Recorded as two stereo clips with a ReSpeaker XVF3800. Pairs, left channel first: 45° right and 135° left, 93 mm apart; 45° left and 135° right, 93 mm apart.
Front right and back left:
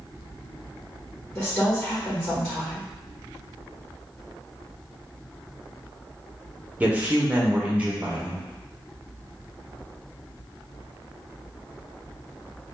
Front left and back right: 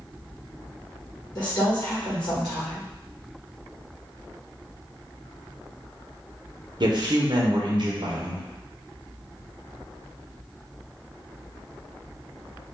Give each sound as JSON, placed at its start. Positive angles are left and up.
{"t": 1.4, "sound": "a woman speaking", "azimuth_deg": 10, "distance_m": 1.4}
{"t": 6.8, "sound": "a man speaking", "azimuth_deg": -150, "distance_m": 0.8}